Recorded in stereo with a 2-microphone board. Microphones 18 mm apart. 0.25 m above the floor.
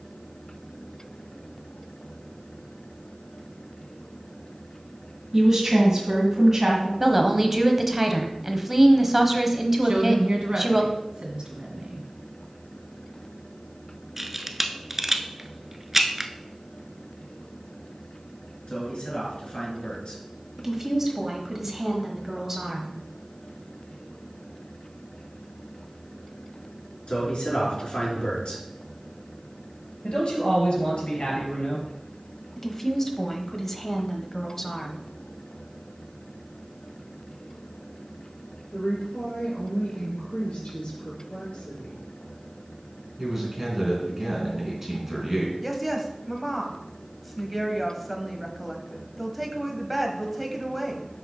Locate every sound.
5.3 s a woman speaking: 20° right (ahead or behind), 2 m
7.0 s a woman speaking: 20° right (ahead or behind), 1.1 m
9.8 s a woman speaking: 55° right (ahead or behind), 1.9 m
14.2 s a camera shutter: 10° right (ahead or behind), 0.7 m
18.7 s a man speaking: 65° left (ahead or behind), 4.5 m
20.6 s a woman speaking: 20° right (ahead or behind), 1.3 m
27.1 s a man speaking: 65° left (ahead or behind), 4 m
30.0 s a man speaking: 60° left (ahead or behind), 4 m
32.6 s a woman speaking: 15° left (ahead or behind), 0.9 m
38.7 s a woman speaking: 65° left (ahead or behind), 4 m
43.2 s a man speaking: 15° right (ahead or behind), 3 m
45.6 s a woman speaking: centre (ahead or behind), 1.2 m